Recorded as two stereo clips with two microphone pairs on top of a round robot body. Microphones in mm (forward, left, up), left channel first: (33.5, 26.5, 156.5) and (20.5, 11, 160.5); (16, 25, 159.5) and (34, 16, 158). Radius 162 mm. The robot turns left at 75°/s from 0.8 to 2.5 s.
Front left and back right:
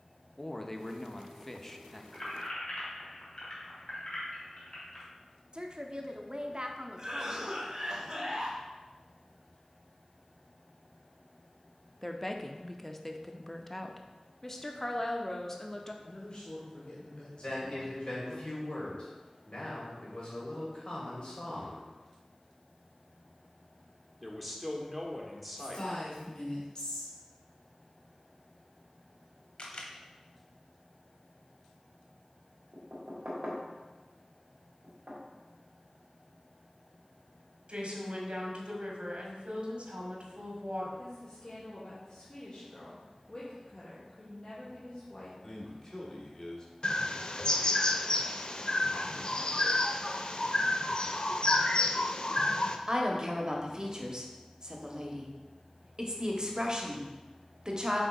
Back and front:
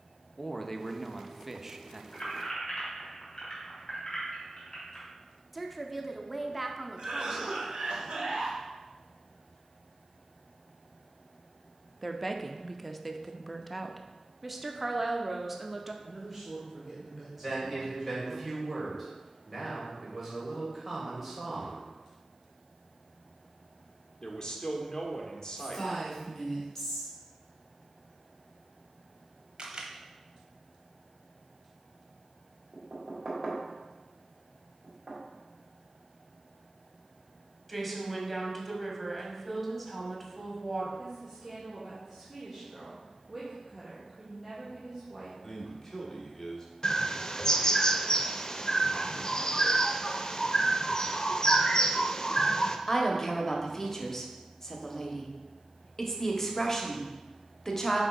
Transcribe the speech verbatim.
Or they were, you know, on fish. Search revealed it way back on the top shelf. They're begging because they've been burnt out. Mister Carlyle rose and looked up. Never slow for getting to bed. Then it had been a few words. Now it was a little common song. There was still no one in sight. Five minutes. Jason went down to the river and filled his helmet full of water. That's the scandal about the Swedish girl. Wickcutter could never be his wife. The name of Killy is... I don't care about the features, said the lady. It's the expression. The child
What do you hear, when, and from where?
0.4 s a man speaking: 85° left, 0.9 m; by 2.0 s 5° right, 0.9 m
2.1 s keys jangling: 120° left, 3 m; by 5.1 s 90° left, 3 m
5.5 s a woman speaking: 120° right, 0.9 m
7.0 s a cough: 65° right, 1.9 m
12.0 s a woman speaking: 60° left, 0.8 m
14.4 s a woman speaking: 35° left, 0.9 m
16.0 s a man speaking: 50° left, 1.4 m
17.4 s a man speaking: 45° left, 3 m
24.2 s a man speaking: 110° left, 1.2 m
25.6 s a woman speaking: 75° left, 1.9 m
29.6 s a camera shutter: 10° left, 1.0 m
32.7 s knocking: 90° right, 2.0 m
37.7 s a woman speaking: 120° right, 1.7 m
41.0 s a woman speaking: 45° left, 1.8 m
45.4 s a man speaking: 75° left, 2 m
46.8 s a bird: 90° left, 0.5 m
52.9 s a woman speaking: 160° right, 1.3 m